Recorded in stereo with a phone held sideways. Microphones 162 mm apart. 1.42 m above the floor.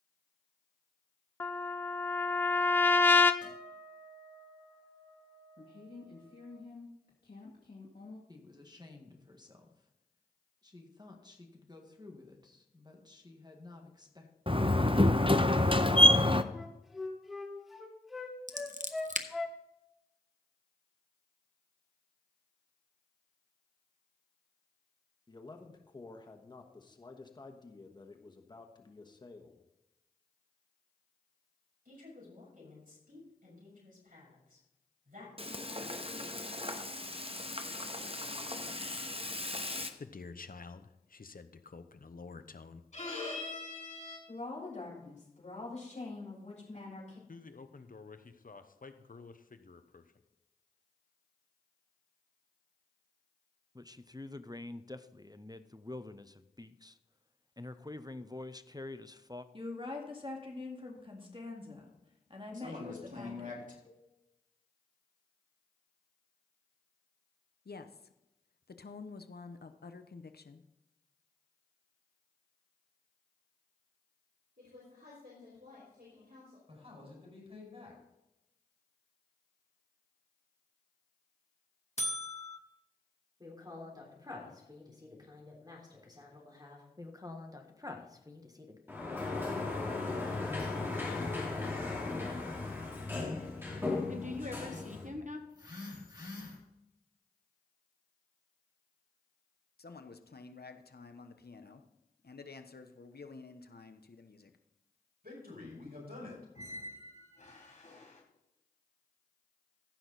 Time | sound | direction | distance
1.4 | a trumpet | 15° left (ahead or behind) | 0.5 m
3.4 | a guitar | 5° right (ahead or behind) | 3 m
5.6 | a woman speaking | 60° left (ahead or behind) | 2 m
8.3 | a woman speaking | 25° right (ahead or behind) | 1.6 m
14.5 | a door slam | 35° right (ahead or behind) | 0.5 m
16.5 | a flute | centre (ahead or behind) | 1.5 m
18.5 | scissors | 50° right (ahead or behind) | 0.7 m
25.3 | a man speaking | 25° left (ahead or behind) | 1.2 m
31.9 | a woman speaking | 60° right (ahead or behind) | 6 m
35.4 | frying | 35° right (ahead or behind) | 0.8 m
40.0 | a man speaking | 65° left (ahead or behind) | 0.7 m
42.9 | a violin | 45° left (ahead or behind) | 6 m
44.3 | a woman speaking | 45° left (ahead or behind) | 5 m
47.3 | a man speaking | 60° left (ahead or behind) | 0.9 m
53.8 | a man speaking | 25° right (ahead or behind) | 0.6 m
59.5 | a woman speaking | 35° right (ahead or behind) | 2 m
62.5 | a man speaking | 55° right (ahead or behind) | 3.5 m
63.9 | a cowbell | 50° left (ahead or behind) | 2.5 m
67.7 | a woman speaking | 85° left | 0.7 m
74.6 | a woman speaking | 85° right | 3.5 m
76.7 | a man speaking | 40° right (ahead or behind) | 5 m
82.0 | a buzzer | 45° left (ahead or behind) | 1.1 m
83.4 | a woman speaking | 25° right (ahead or behind) | 3.5 m
87.0 | a woman speaking | 20° right (ahead or behind) | 1.3 m
88.9 | a sliding door | 15° right (ahead or behind) | 3 m
94.1 | a woman speaking | 50° right (ahead or behind) | 1.4 m
95.5 | a phone buzzing | 25° right (ahead or behind) | 3 m
99.8 | a man speaking | 80° left | 0.9 m
105.2 | a man speaking | 70° right (ahead or behind) | 5.5 m
106.5 | a squeak | 50° left (ahead or behind) | 2.5 m